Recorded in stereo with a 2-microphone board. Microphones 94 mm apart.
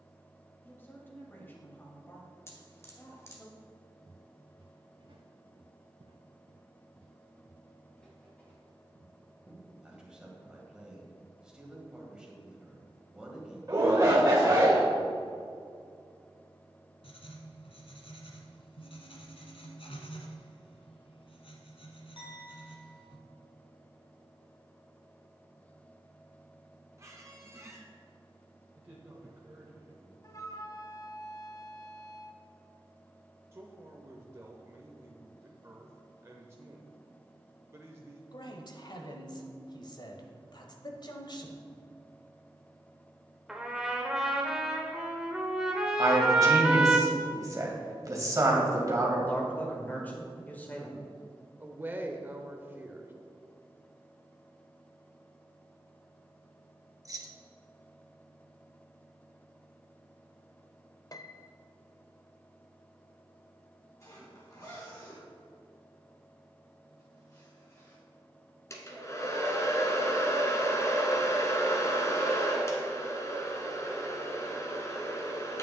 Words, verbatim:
He observed an arrangement on the marble. That's so. After supper, I played, still in partnership with her, one again. Who's got this way? It did not occur to him. So far we've dealt mainly with the earth and its moon. But is the... Great heavens, he said. That's the junction. I am a genius, he said. The son of the daughter Larklook, merchant of New Salem. Away our fears.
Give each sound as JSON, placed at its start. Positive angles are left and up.
{"t": 0.6, "sound": "a woman speaking", "side_deg": 20, "distance_m": 1.9}
{"t": 2.5, "sound": "dripping", "side_deg": 30, "distance_m": 1.6}
{"t": 4.1, "sound": "footsteps", "side_deg": -50, "distance_m": 3.0}
{"t": 9.8, "sound": "a man speaking", "side_deg": -10, "distance_m": 2.0}
{"t": 13.7, "sound": "a shout", "side_deg": -35, "distance_m": 1.0}
{"t": 17.0, "sound": "writing", "side_deg": 85, "distance_m": 1.2}
{"t": 22.2, "sound": "a clink", "side_deg": 70, "distance_m": 2.5}
{"t": 27.0, "sound": "a squeak", "side_deg": -35, "distance_m": 1.3}
{"t": 28.8, "sound": "a man speaking", "side_deg": -20, "distance_m": 1.6}
{"t": 30.2, "sound": "a flute", "side_deg": 40, "distance_m": 0.8}
{"t": 33.5, "sound": "a man speaking", "side_deg": -30, "distance_m": 0.9}
{"t": 38.3, "sound": "a man speaking", "side_deg": 50, "distance_m": 1.2}
{"t": 43.5, "sound": "a trumpet", "side_deg": -5, "distance_m": 1.2}
{"t": 46.0, "sound": "a man speaking", "side_deg": -35, "distance_m": 2.0}
{"t": 49.3, "sound": "a man speaking", "side_deg": 20, "distance_m": 1.5}
{"t": 51.6, "sound": "a woman speaking", "side_deg": -20, "distance_m": 0.9}
{"t": 57.0, "sound": "keys jangling", "side_deg": -40, "distance_m": 0.7}
{"t": 61.1, "sound": "a piano", "side_deg": 40, "distance_m": 0.5}
{"t": 64.0, "sound": "a zipper", "side_deg": 35, "distance_m": 3.0}
{"t": 68.7, "sound": "a hair dryer", "side_deg": 30, "distance_m": 1.3}